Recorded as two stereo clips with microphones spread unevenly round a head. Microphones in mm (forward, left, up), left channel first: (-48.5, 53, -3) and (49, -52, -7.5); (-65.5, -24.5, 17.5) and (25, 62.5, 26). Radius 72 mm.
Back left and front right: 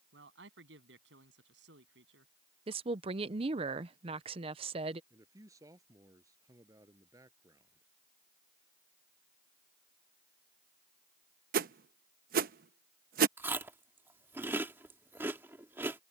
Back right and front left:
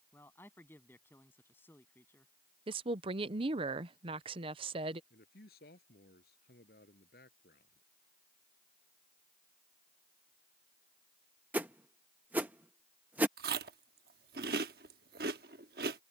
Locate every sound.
0.1 s a man speaking: 60° right
2.7 s a woman speaking: straight ahead
5.1 s a man speaking: 115° right
11.5 s a whoosh: 30° right
13.4 s chewing: 30° left